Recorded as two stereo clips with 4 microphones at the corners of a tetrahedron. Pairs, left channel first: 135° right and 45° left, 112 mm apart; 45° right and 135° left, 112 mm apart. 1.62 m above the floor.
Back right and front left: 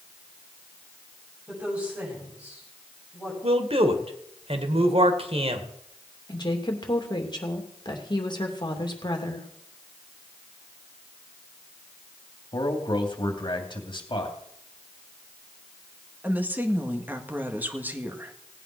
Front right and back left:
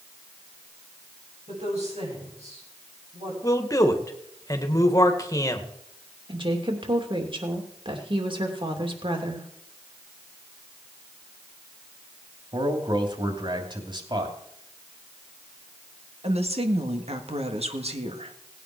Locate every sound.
1.5 s a woman speaking: 120° left, 7.5 m
3.4 s a man speaking: 15° left, 2 m
6.3 s a woman speaking: 175° left, 2.5 m
12.5 s a man speaking: straight behind, 3 m
16.2 s a woman speaking: 120° left, 1.9 m